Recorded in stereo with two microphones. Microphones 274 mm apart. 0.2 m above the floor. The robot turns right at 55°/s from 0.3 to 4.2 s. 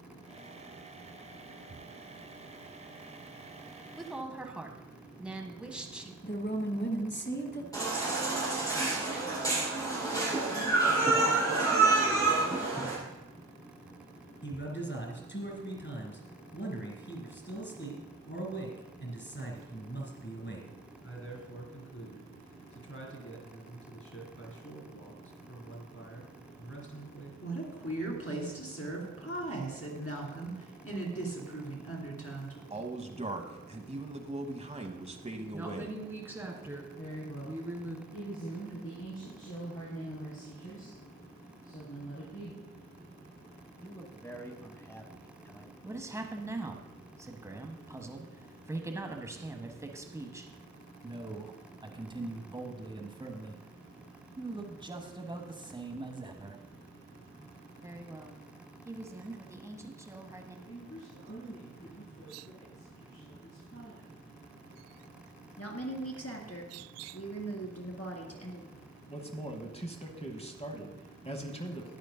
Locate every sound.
4.0 s a woman speaking: centre (ahead or behind), 1.1 m; by 6.1 s 5° right (ahead or behind), 1.1 m
6.2 s a woman speaking: 40° left (ahead or behind), 1.3 m
7.7 s a baby crying: 15° left (ahead or behind), 4.5 m
14.4 s a man speaking: 40° left (ahead or behind), 2 m
21.0 s a man speaking: 55° left (ahead or behind), 3.5 m
27.4 s a woman speaking: 55° left (ahead or behind), 2.5 m
32.7 s a man speaking: 25° right (ahead or behind), 1.0 m
35.5 s a woman speaking: 10° right (ahead or behind), 2 m
37.0 s a woman speaking: 50° left (ahead or behind), 3.5 m
43.8 s a man speaking: 10° left (ahead or behind), 1.0 m
45.8 s a man speaking: 10° right (ahead or behind), 1.0 m
51.0 s a man speaking: 15° right (ahead or behind), 1.1 m
57.8 s a woman speaking: 10° right (ahead or behind), 1.0 m
60.7 s a woman speaking: 55° left (ahead or behind), 6.5 m
65.6 s a woman speaking: 60° left (ahead or behind), 2 m
69.1 s a man speaking: 20° left (ahead or behind), 1.1 m